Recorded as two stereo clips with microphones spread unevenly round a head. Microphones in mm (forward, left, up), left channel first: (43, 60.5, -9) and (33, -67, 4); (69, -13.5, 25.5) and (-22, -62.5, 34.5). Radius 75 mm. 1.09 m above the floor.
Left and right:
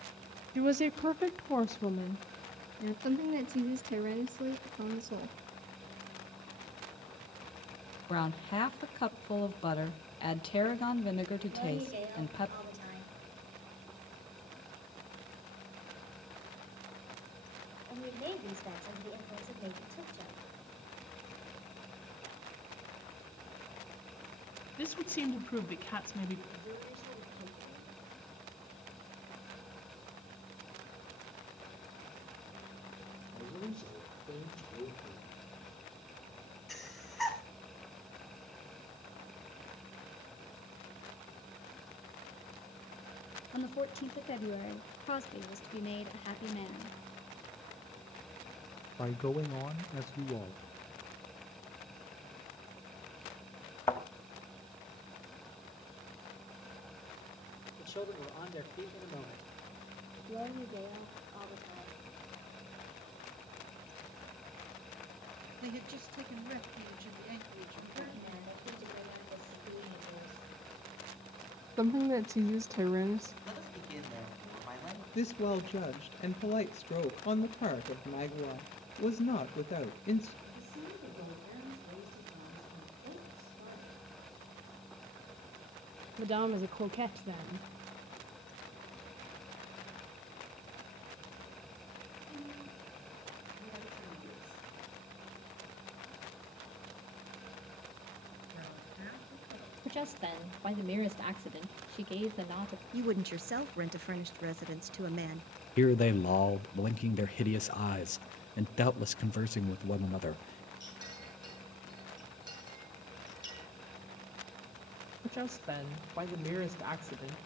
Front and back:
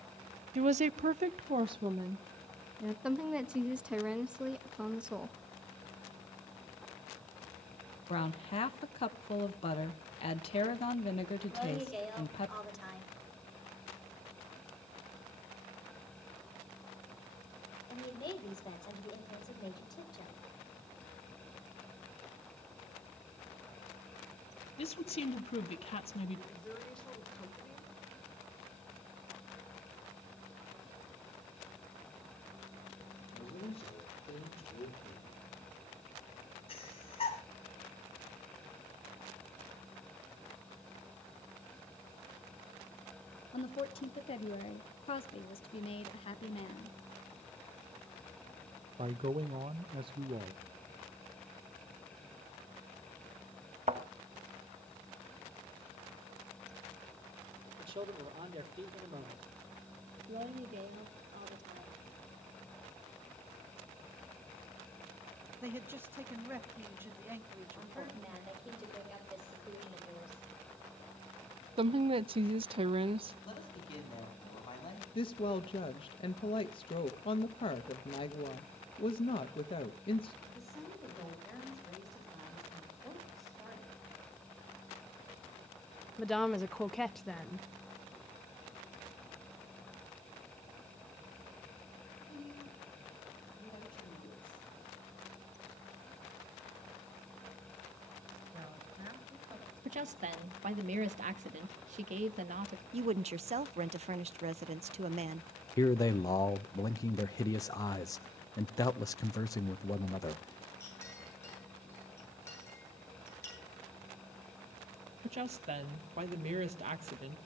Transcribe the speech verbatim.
She was a perfect horsewoman. And something that seizes tyrannously upon the soul. Brown half a cupful of butter, add tarragon vinegar to taste, and pepper. All the time. And we made these facts under the influence of Major Tipton. This would seem to prove that cats may be On the fourteenth of February, Crosby was to be made a happy man. By going on as you are. The children were on their feet in a moment. Blowing the gale all the time. They had just taken refuge in the anchorage on Ferdinand. They came to go down to the speeding of yours. Something that seizes tyrants. Let us begin, therefore, my language. This well-judged and polite stroke on the part of Magua was not without instinct. The son of the Goldburns raised his eyes and both started. Madame is a coquette, then. Just then, by the merest accident, she gave the nod. You wouldn't yourself rent a furnished residence to a man. Here they lolled, blinking their hideous eyes, and doubtless conversing with one another. Just then, by the merest accident,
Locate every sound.
0.6 s a woman speaking: 130° right, 0.6 m; by 2.9 s 130° left, 1.3 m
3.0 s a woman speaking: 70° right, 0.9 m
8.1 s a woman speaking: 45° left, 1.2 m
11.5 s a woman speaking: 65° right, 6.5 m
17.9 s a woman speaking: 20° right, 4.5 m
24.8 s a woman speaking: 10° left, 2.5 m
26.5 s a woman speaking: 55° right, 4 m
33.3 s a man speaking: straight ahead, 4 m
36.7 s breathing: 5° right, 6 m
43.5 s a woman speaking: 55° left, 1.0 m
49.0 s a man speaking: 155° left, 0.7 m
53.9 s a thud: 160° left, 2.5 m
57.8 s a man speaking: 155° left, 2.5 m
60.3 s a woman speaking: 165° right, 2.5 m
65.6 s a man speaking: 80° right, 1.9 m
67.8 s a woman speaking: 70° right, 5.5 m
71.8 s a woman speaking: 165° right, 0.6 m
73.5 s a man speaking: 10° right, 8.5 m
75.2 s a woman speaking: 60° left, 1.5 m
80.5 s a woman speaking: 60° right, 7 m
86.2 s a woman speaking: 55° right, 0.5 m
92.3 s a woman speaking: 15° right, 8.5 m
98.5 s a woman speaking: 100° right, 9 m
99.8 s a woman speaking: 150° right, 1.5 m
102.9 s a woman speaking: 130° right, 0.6 m
105.8 s a man speaking: 85° left, 0.7 m
110.8 s a clink: 35° right, 9.5 m
115.2 s a woman speaking: 170° right, 1.5 m